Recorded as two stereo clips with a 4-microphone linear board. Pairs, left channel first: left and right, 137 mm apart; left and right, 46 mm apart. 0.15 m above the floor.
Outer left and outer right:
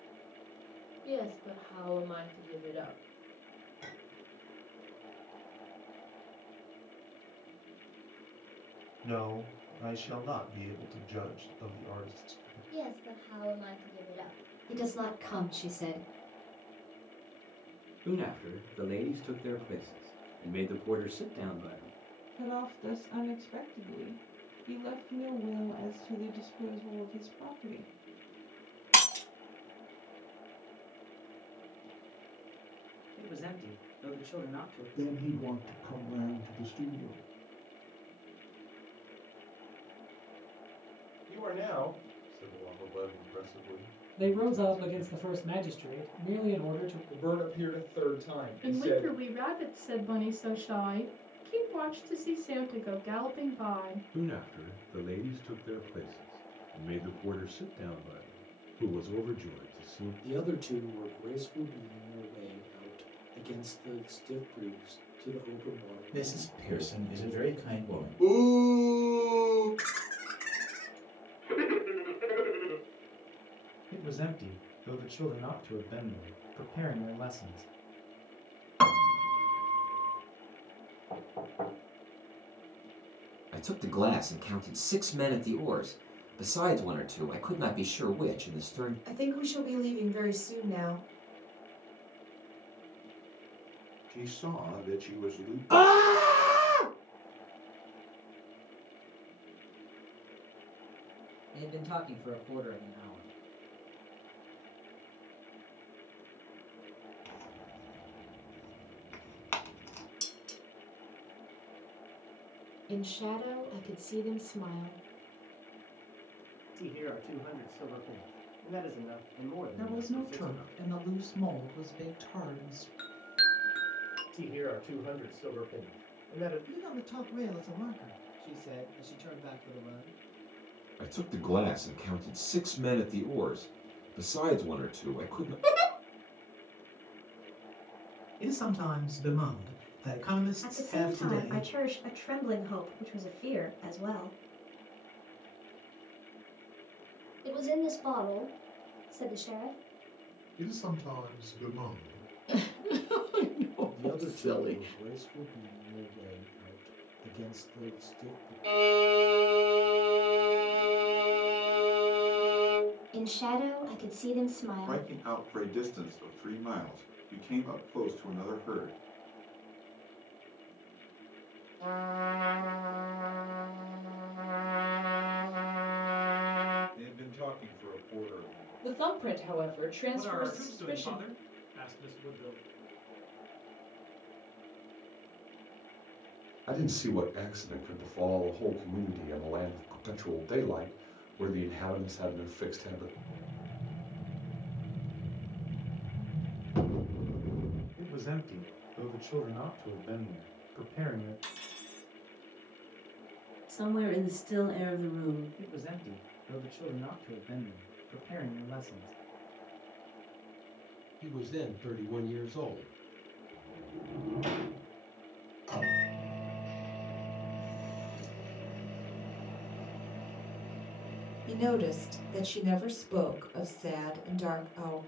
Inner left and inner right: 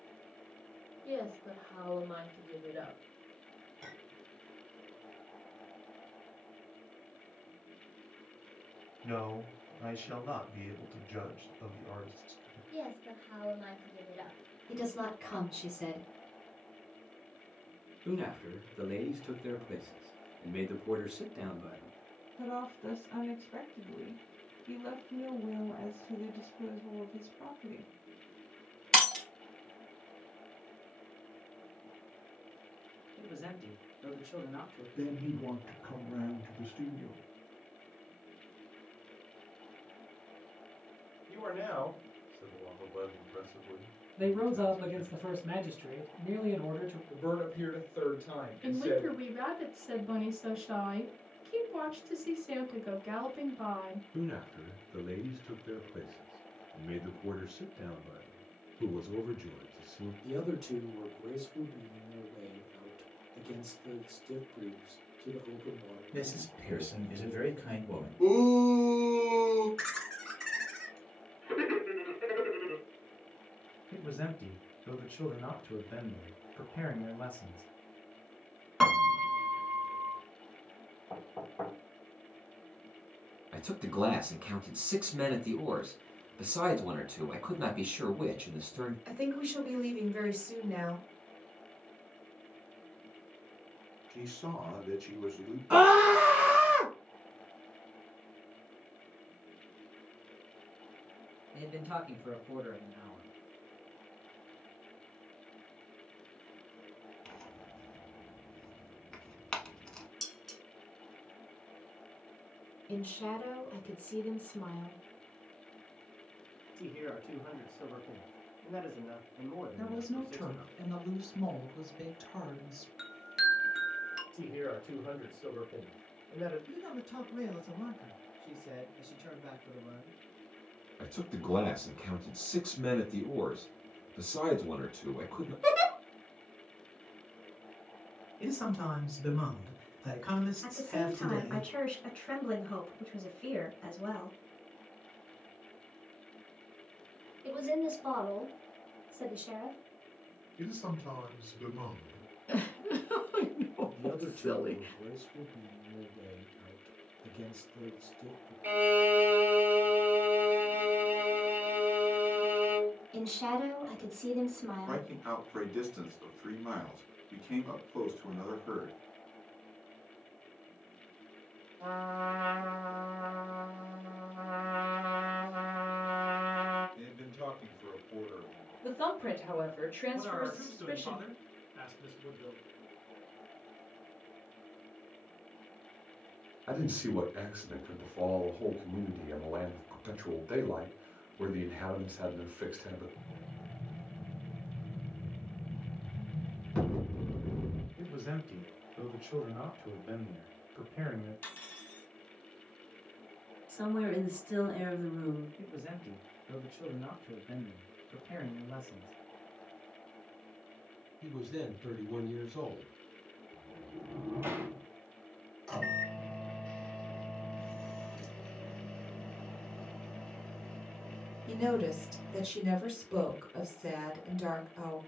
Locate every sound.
1.0 s a woman speaking: 25° left (ahead or behind), 1.7 m; by 3.0 s 30° right (ahead or behind), 1.8 m
3.8 s a clink: centre (ahead or behind), 1.7 m
9.0 s a man speaking: 40° left (ahead or behind), 2.5 m
12.7 s a woman speaking: 30° right (ahead or behind), 1.9 m
14.7 s a woman speaking: 5° right (ahead or behind), 1.6 m
18.1 s a man speaking: 15° right (ahead or behind), 1.1 m
22.4 s a woman speaking: 35° left (ahead or behind), 1.3 m
28.9 s breaking glass: 15° left (ahead or behind), 1.6 m
33.2 s a man speaking: 5° left (ahead or behind), 2.5 m
35.0 s a man speaking: 45° left (ahead or behind), 2.5 m
41.3 s a man speaking: 40° left (ahead or behind), 2 m
44.2 s a man speaking: 35° right (ahead or behind), 1.6 m
47.1 s a man speaking: 35° left (ahead or behind), 2.5 m
48.6 s a woman speaking: 15° right (ahead or behind), 1.5 m
54.1 s a man speaking: 10° right (ahead or behind), 1.4 m
60.2 s a man speaking: centre (ahead or behind), 1.7 m
66.1 s a man speaking: 35° left (ahead or behind), 2.5 m
68.2 s a shout: 15° left (ahead or behind), 1.2 m
69.8 s laughter: 15° left (ahead or behind), 2 m
73.9 s a man speaking: 35° left (ahead or behind), 1.4 m
78.8 s a piano: 5° left (ahead or behind), 0.8 m
81.1 s knocking: 50° left (ahead or behind), 2 m
83.5 s a man speaking: 25° right (ahead or behind), 1.2 m
89.0 s a woman speaking: 25° right (ahead or behind), 2.0 m
94.1 s a man speaking: 5° left (ahead or behind), 2 m
95.7 s a scream: 25° right (ahead or behind), 1.6 m
101.5 s a man speaking: 35° right (ahead or behind), 1.5 m
107.2 s tearing paper: 15° left (ahead or behind), 0.8 m
110.2 s dishes clattering: 5° left (ahead or behind), 0.7 m
112.9 s a woman speaking: 40° left (ahead or behind), 1.3 m
116.8 s a man speaking: 20° left (ahead or behind), 1.2 m
119.8 s a woman speaking: 10° left (ahead or behind), 1.8 m
123.0 s a chime: 10° right (ahead or behind), 0.6 m
124.3 s a man speaking: 25° left (ahead or behind), 2.5 m
126.7 s a man speaking: 5° left (ahead or behind), 1.1 m
131.0 s a man speaking: 20° left (ahead or behind), 1.3 m
135.6 s a giggle: 5° right (ahead or behind), 1.9 m
138.4 s a man speaking: 10° left (ahead or behind), 1.8 m
140.6 s a woman speaking: 25° left (ahead or behind), 1.4 m
147.4 s a woman speaking: 30° right (ahead or behind), 1.2 m
150.6 s a man speaking: 40° left (ahead or behind), 2 m
152.5 s a giggle: 40° left (ahead or behind), 0.6 m
153.9 s a man speaking: 25° left (ahead or behind), 1.2 m
158.6 s a violin: 40° right (ahead or behind), 0.8 m
163.1 s a woman speaking: 5° left (ahead or behind), 1.6 m
164.9 s a man speaking: 15° right (ahead or behind), 1.4 m
171.8 s a trumpet: 35° right (ahead or behind), 1.3 m
177.0 s a man speaking: 15° left (ahead or behind), 1.9 m
178.8 s a woman speaking: 40° left (ahead or behind), 2.5 m
180.2 s a man speaking: 10° right (ahead or behind), 1.6 m
186.7 s a man speaking: 30° right (ahead or behind), 1.4 m
193.2 s an explosion: 20° left (ahead or behind), 1.6 m
198.0 s a man speaking: 20° right (ahead or behind), 1.6 m
201.4 s cutlery clinking: 45° left (ahead or behind), 2.5 m
203.7 s a woman speaking: 30° left (ahead or behind), 2.5 m
205.6 s a man speaking: 15° left (ahead or behind), 1.3 m
211.2 s a man speaking: centre (ahead or behind), 1.4 m
213.5 s a sliding door: 60° right (ahead or behind), 0.8 m
215.7 s a microwave: 10° left (ahead or behind), 1.8 m
221.5 s a woman speaking: centre (ahead or behind), 1.6 m